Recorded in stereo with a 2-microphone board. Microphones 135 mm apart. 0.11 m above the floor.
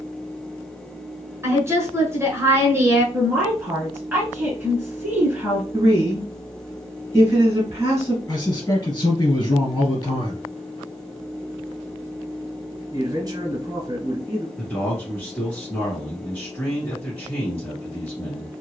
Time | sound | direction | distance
1.4 | a woman speaking | 20° right (ahead or behind) | 1.3 m
3.1 | a woman speaking | 15° right (ahead or behind) | 1.1 m
5.7 | a woman speaking | 25° right (ahead or behind) | 1.6 m
8.3 | a man speaking | 25° left (ahead or behind) | 1.9 m
12.9 | a man speaking | 30° right (ahead or behind) | 1.6 m
14.6 | a man speaking | 15° left (ahead or behind) | 2 m